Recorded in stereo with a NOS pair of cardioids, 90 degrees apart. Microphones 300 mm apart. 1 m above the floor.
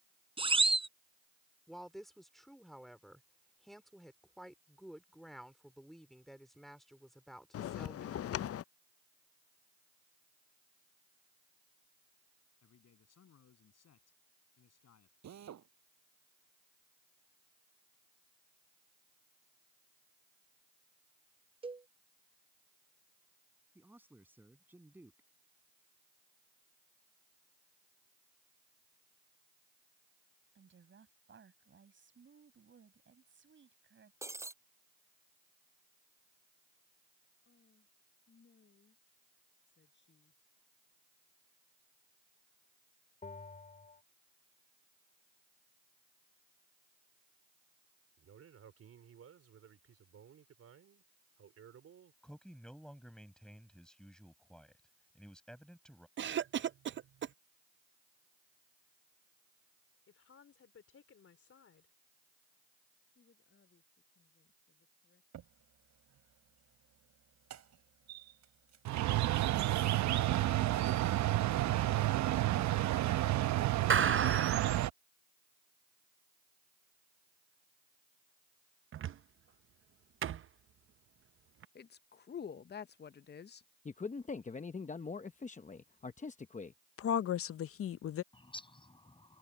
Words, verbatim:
While this was true, however, Hansel had quite good ground for believing that his master was about to sell him. Every day the sun rose and set in a sky of... The ostler, sir, Jim Duke. Under rough bark lies smooth wood and sweet curves. Oh, no, said she. He noted how keen he was with every piece of bone he could find, how irritable. Koki no longer maintained his usual quiet, and it was evident to If Hans had but taken my side. He was obviously convinced of the correctness. It's cruel, that's what it is. You couldn't think of anything done more efficiently, artistically. Progress of the heat with it.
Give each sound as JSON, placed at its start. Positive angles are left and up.
{"t": 0.4, "sound": "a siren", "azimuth_deg": -20}
{"t": 1.7, "sound": "a woman speaking", "azimuth_deg": 0}
{"t": 7.5, "sound": "a bell", "azimuth_deg": 55}
{"t": 12.6, "sound": "a man speaking", "azimuth_deg": 55}
{"t": 15.2, "sound": "a drill", "azimuth_deg": -60}
{"t": 21.6, "sound": "a cowbell", "azimuth_deg": -20}
{"t": 23.8, "sound": "a man speaking", "azimuth_deg": -5}
{"t": 30.6, "sound": "a woman speaking", "azimuth_deg": -40}
{"t": 34.2, "sound": "breaking glass", "azimuth_deg": -10}
{"t": 37.4, "sound": "a woman speaking", "azimuth_deg": 40}
{"t": 43.2, "sound": "a bell", "azimuth_deg": 25}
{"t": 48.2, "sound": "a man speaking", "azimuth_deg": -50}
{"t": 52.2, "sound": "a man speaking", "azimuth_deg": 0}
{"t": 56.2, "sound": "a cough", "azimuth_deg": -40}
{"t": 60.1, "sound": "a woman speaking", "azimuth_deg": 50}
{"t": 63.1, "sound": "a woman speaking", "azimuth_deg": 40}
{"t": 65.3, "sound": "a crack", "azimuth_deg": -60}
{"t": 68.8, "sound": "a bird", "azimuth_deg": -70}
{"t": 73.9, "sound": "a clap", "azimuth_deg": -45}
{"t": 78.9, "sound": "a cupboard door", "azimuth_deg": -45}
{"t": 81.8, "sound": "a woman speaking", "azimuth_deg": 35}
{"t": 83.8, "sound": "a man speaking", "azimuth_deg": 25}
{"t": 87.0, "sound": "a woman speaking", "azimuth_deg": 50}
{"t": 88.3, "sound": "a bird", "azimuth_deg": 15}